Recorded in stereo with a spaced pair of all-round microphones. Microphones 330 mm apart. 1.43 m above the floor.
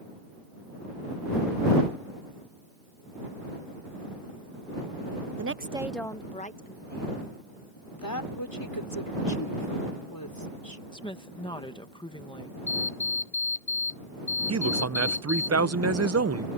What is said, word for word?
The next day dawned bright and clear. That which he considered chief was... Smith nodded approvingly. He looks on that three thousand as his own.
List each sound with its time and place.
5.4 s a woman speaking: 50° right (ahead or behind); by 7.2 s 30° left (ahead or behind)
8.0 s a woman speaking: 85° left
10.9 s a woman speaking: 15° left (ahead or behind)
12.7 s an alarm clock: 55° left (ahead or behind)
14.5 s a man speaking: 50° right (ahead or behind)